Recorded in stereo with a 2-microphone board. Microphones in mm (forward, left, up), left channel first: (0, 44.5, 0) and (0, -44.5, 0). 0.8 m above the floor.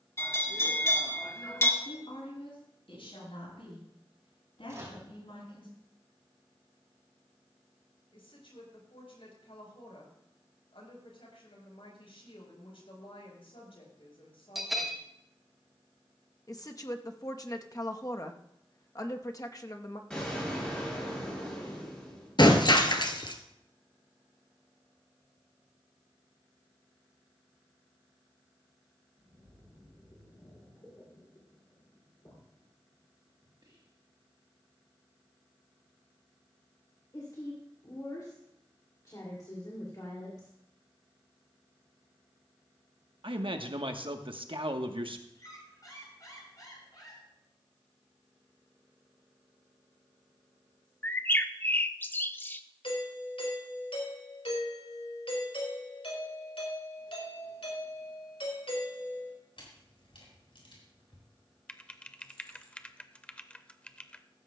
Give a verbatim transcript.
If he argues, it shall not be. That shall be my con- Is situate the fortunate Kalahora, under protection of the mighty shield in which the lion subject is of sovereign. Is situate the fortunate Kalahora, under protection of the mighty... Is he worse? Chattered Susan with dry lips. I imagine to myself the scowl of your...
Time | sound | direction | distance
0.2 | a bell | 30° left (ahead or behind) | 1.7 m
1.8 | a woman speaking | 75° left (ahead or behind) | 8 m
4.7 | a microwave | 30° right (ahead or behind) | 4 m
8.1 | a woman speaking | 75° left (ahead or behind) | 4 m
14.6 | a bell | centre (ahead or behind) | 1.3 m
16.5 | a woman speaking | 40° left (ahead or behind) | 0.8 m
20.1 | an explosion | 10° left (ahead or behind) | 8 m
22.4 | breaking glass | 55° left (ahead or behind) | 1.3 m
29.2 | a splash | 35° left (ahead or behind) | 4.5 m
33.6 | whispering | 50° right (ahead or behind) | 1.2 m
37.1 | a woman speaking | 45° left (ahead or behind) | 2.5 m
43.2 | a man speaking | 65° right (ahead or behind) | 1.0 m
45.4 | a squeak | 40° left (ahead or behind) | 6.5 m
51.0 | a bird | 20° left (ahead or behind) | 0.5 m
52.8 | a doorbell | 70° left (ahead or behind) | 4.5 m
59.6 | a camera shutter | 65° left (ahead or behind) | 4 m
61.7 | typing on a keyboard | 15° left (ahead or behind) | 0.6 m